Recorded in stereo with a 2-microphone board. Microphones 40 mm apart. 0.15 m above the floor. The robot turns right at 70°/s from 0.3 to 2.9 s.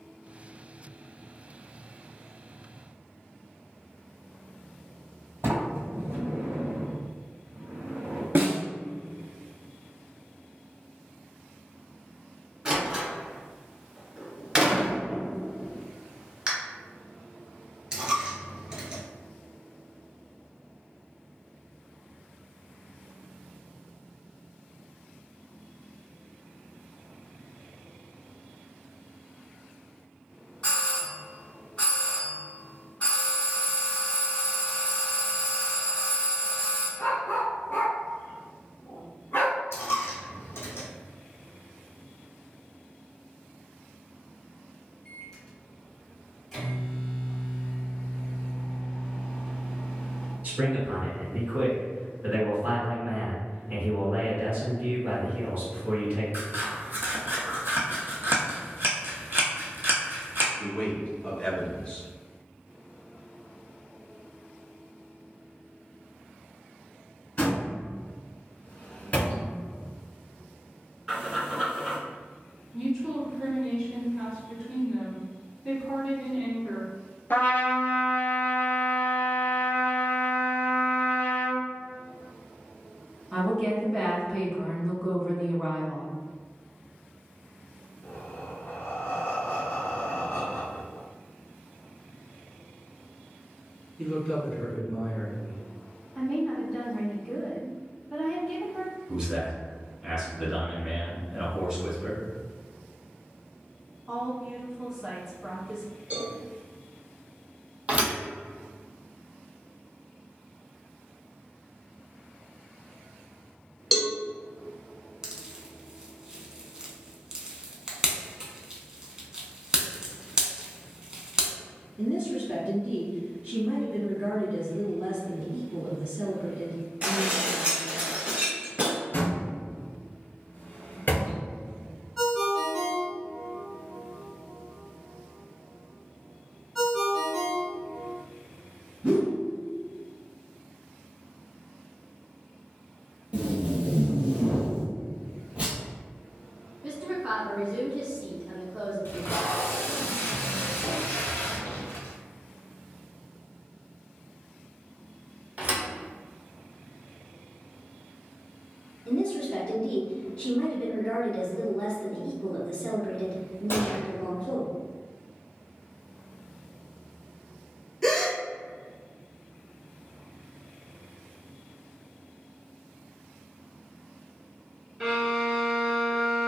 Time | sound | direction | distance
5.4 | a sliding door | 65° right (ahead or behind) | 1.0 m
8.3 | a snare drum | 60° right (ahead or behind) | 0.6 m
12.7 | a door slam | 20° right (ahead or behind) | 1.2 m
17.9 | a dropped coin | 20° right (ahead or behind) | 0.8 m
30.6 | a doorbell | 20° left (ahead or behind) | 2.0 m
37.0 | a dog barking | 60° left (ahead or behind) | 0.9 m
39.7 | a dropped coin | 75° left (ahead or behind) | 0.8 m
45.0 | a microwave | 5° left (ahead or behind) | 1.6 m
50.4 | a man speaking | 35° right (ahead or behind) | 1.4 m
56.3 | scissors | 55° right (ahead or behind) | 0.9 m
60.6 | a man speaking | 25° left (ahead or behind) | 1.1 m
67.4 | a door slam | 35° left (ahead or behind) | 1.1 m
71.1 | breathing | 10° right (ahead or behind) | 1.6 m
72.7 | a woman speaking | 5° right (ahead or behind) | 1.7 m
77.3 | a trumpet | 55° left (ahead or behind) | 0.8 m
83.3 | a woman speaking | 5° right (ahead or behind) | 1.3 m
88.0 | breathing | 60° left (ahead or behind) | 0.6 m
94.0 | a man speaking | 20° left (ahead or behind) | 1.4 m
96.2 | a woman speaking | 5° left (ahead or behind) | 1.2 m
99.1 | a man speaking | 20° right (ahead or behind) | 1.3 m
104.1 | a woman speaking | 5° right (ahead or behind) | 1.2 m
106.1 | a cowbell | 35° right (ahead or behind) | 1.7 m
107.9 | a thud | 35° right (ahead or behind) | 0.7 m
113.9 | a cowbell | centre (ahead or behind) | 0.7 m
115.2 | a pop | 15° right (ahead or behind) | 0.6 m
122.0 | a woman speaking | 30° right (ahead or behind) | 2.0 m
127.0 | dishes clattering | 40° right (ahead or behind) | 1.3 m
129.1 | a door slam | 50° left (ahead or behind) | 1.2 m
132.2 | a ringtone | centre (ahead or behind) | 0.8 m
139.0 | a whoosh | 25° right (ahead or behind) | 1.6 m
143.3 | tape being pulled | 30° right (ahead or behind) | 0.8 m
146.8 | a woman speaking | 25° right (ahead or behind) | 1.2 m
149.1 | tape being pulled | 70° left (ahead or behind) | 1.1 m
155.6 | a thud | 45° right (ahead or behind) | 1.0 m
159.1 | a woman speaking | 25° left (ahead or behind) | 1.2 m
163.7 | a gunshot | 75° left (ahead or behind) | 0.7 m
168.0 | a gasp | 10° left (ahead or behind) | 0.5 m
175.0 | a violin | 5° right (ahead or behind) | 1.6 m